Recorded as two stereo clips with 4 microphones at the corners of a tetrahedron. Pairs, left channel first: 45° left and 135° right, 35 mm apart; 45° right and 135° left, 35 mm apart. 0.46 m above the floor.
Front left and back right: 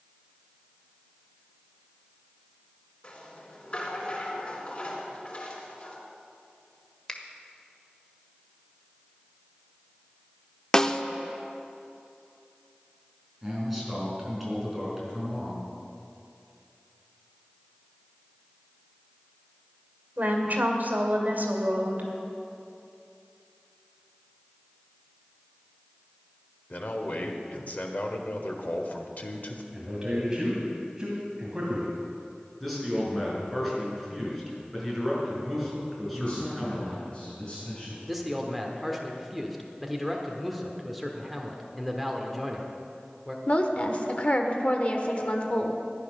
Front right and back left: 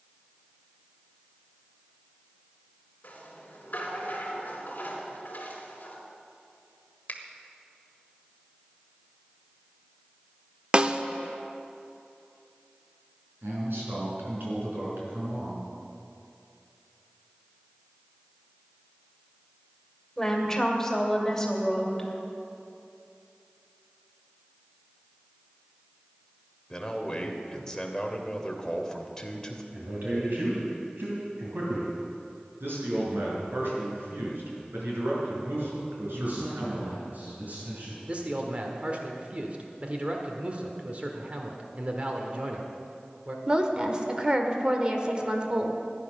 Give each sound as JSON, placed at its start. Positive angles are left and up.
{"t": 3.0, "sound": "a rattle", "azimuth_deg": -5, "distance_m": 3.0}
{"t": 7.1, "sound": "a finger snap", "azimuth_deg": -25, "distance_m": 1.4}
{"t": 10.7, "sound": "a snare drum", "azimuth_deg": 110, "distance_m": 0.5}
{"t": 13.4, "sound": "a man speaking", "azimuth_deg": 135, "distance_m": 5.0}
{"t": 20.2, "sound": "a woman speaking", "azimuth_deg": -120, "distance_m": 2.0}
{"t": 26.7, "sound": "a man speaking", "azimuth_deg": 25, "distance_m": 1.5}
{"t": 29.7, "sound": "a man speaking", "azimuth_deg": 155, "distance_m": 2.5}
{"t": 32.6, "sound": "a man speaking", "azimuth_deg": 130, "distance_m": 5.0}
{"t": 36.1, "sound": "a man speaking", "azimuth_deg": 100, "distance_m": 4.0}
{"t": 38.1, "sound": "a man speaking", "azimuth_deg": 140, "distance_m": 1.3}
{"t": 43.5, "sound": "a woman speaking", "azimuth_deg": 85, "distance_m": 1.2}